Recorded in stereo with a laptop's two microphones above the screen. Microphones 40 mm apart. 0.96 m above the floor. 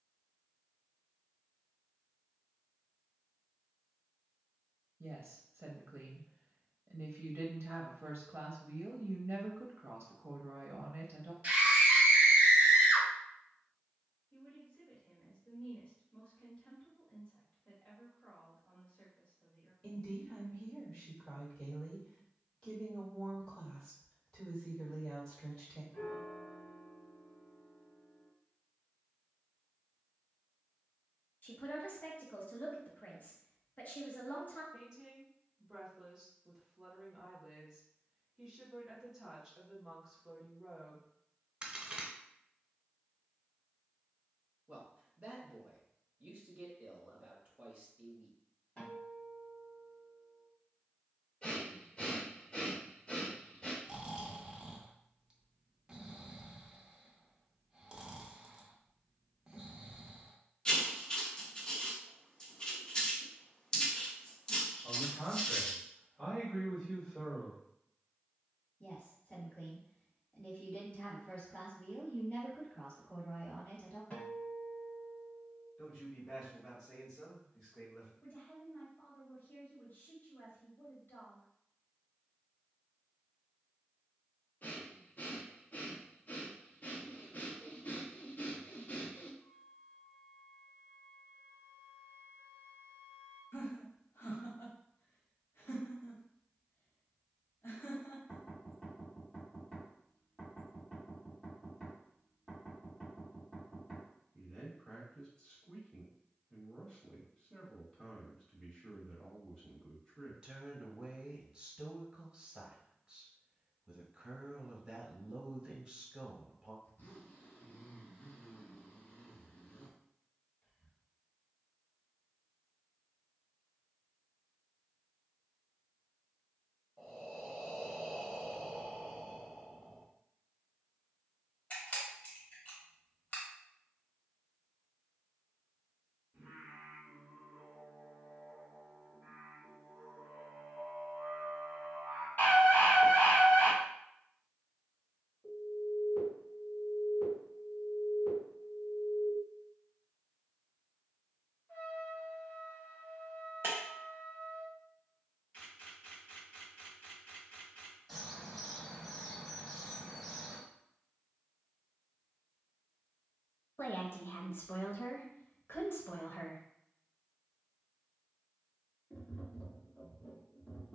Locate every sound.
5.0 s a woman speaking: 75° right (ahead or behind), 0.6 m
11.4 s a scream: 40° right (ahead or behind), 1.1 m
14.3 s a woman speaking: 25° left (ahead or behind), 1.4 m
19.8 s a woman speaking: 20° left (ahead or behind), 1.4 m
25.9 s a piano: 60° left (ahead or behind), 1.3 m
31.4 s a man speaking: 45° left (ahead or behind), 0.8 m
34.7 s a woman speaking: 15° right (ahead or behind), 0.8 m
41.6 s a crack: 25° right (ahead or behind), 0.9 m
44.7 s a man speaking: 40° right (ahead or behind), 0.9 m
48.8 s a guitar: 35° left (ahead or behind), 1.5 m
51.4 s breathing: 25° left (ahead or behind), 1.3 m
53.8 s snoring: 20° right (ahead or behind), 0.5 m
60.6 s writing: 20° left (ahead or behind), 0.5 m
64.8 s a man speaking: 20° left (ahead or behind), 1.5 m
68.8 s a woman speaking: 25° left (ahead or behind), 1.6 m
74.1 s a guitar: 30° left (ahead or behind), 1.5 m
75.8 s a man speaking: 5° right (ahead or behind), 1.2 m
78.2 s a woman speaking: 60° left (ahead or behind), 1.1 m
84.6 s breathing: 45° left (ahead or behind), 0.5 m
89.4 s a flute: 30° left (ahead or behind), 0.6 m
93.5 s laughter: 75° left (ahead or behind), 1.0 m
98.3 s knocking: 15° left (ahead or behind), 1.4 m
104.3 s a man speaking: 25° left (ahead or behind), 1.6 m
110.4 s a woman speaking: 15° right (ahead or behind), 0.9 m
116.8 s a zipper: 50° left (ahead or behind), 1.2 m
120.6 s whispering: 30° left (ahead or behind), 1.7 m
127.0 s breathing: 5° left (ahead or behind), 0.7 m
131.7 s a camera shutter: 35° left (ahead or behind), 1.0 m
136.3 s singing: 40° right (ahead or behind), 1.0 m
142.4 s a scream: 50° left (ahead or behind), 1.1 m
145.4 s an alarm: 25° left (ahead or behind), 1.9 m
151.7 s a trumpet: 70° left (ahead or behind), 1.0 m
153.6 s breaking glass: 65° right (ahead or behind), 0.7 m
155.5 s a camera shutter: 35° left (ahead or behind), 1.1 m
158.1 s a bird: 5° left (ahead or behind), 0.8 m
163.8 s a woman speaking: 65° left (ahead or behind), 0.8 m
169.1 s tapping: 40° left (ahead or behind), 1.4 m